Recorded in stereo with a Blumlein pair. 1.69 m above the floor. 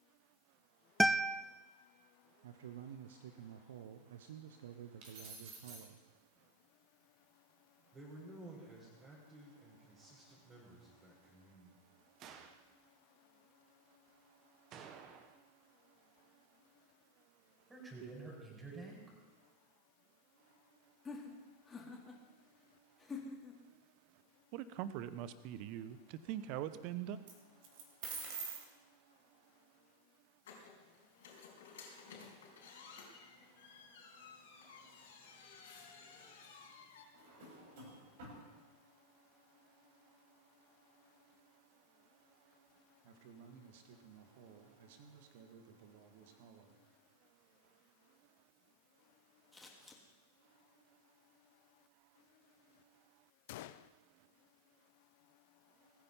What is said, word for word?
After running a stick in the hole, I soon discovered that the log was hollow. They were known as active and consistent members of that community. Gertrude and her injured ankle. What a comfort it must be to you to think how it's been done. After running a stick in the hole, I soon discovered that the log was hollow.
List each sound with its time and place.
1.0 s a guitar: straight ahead, 0.6 m
2.4 s a man speaking: 60° right, 1.0 m
5.0 s keys jangling: 40° right, 5.5 m
7.9 s a man speaking: 20° right, 5.5 m
12.2 s a gunshot: 35° right, 1.4 m
17.7 s a man speaking: 10° right, 6.5 m
21.1 s laughter: 15° left, 3.5 m
24.5 s a man speaking: 45° right, 1.0 m
27.3 s a dropped coin: 50° right, 3.5 m
30.5 s a squeak: 60° left, 4.5 m
37.1 s a drawer: 55° right, 5.5 m
43.0 s a man speaking: 50° right, 2 m
49.5 s scissors: 10° left, 3 m
53.5 s a gunshot: 50° left, 0.6 m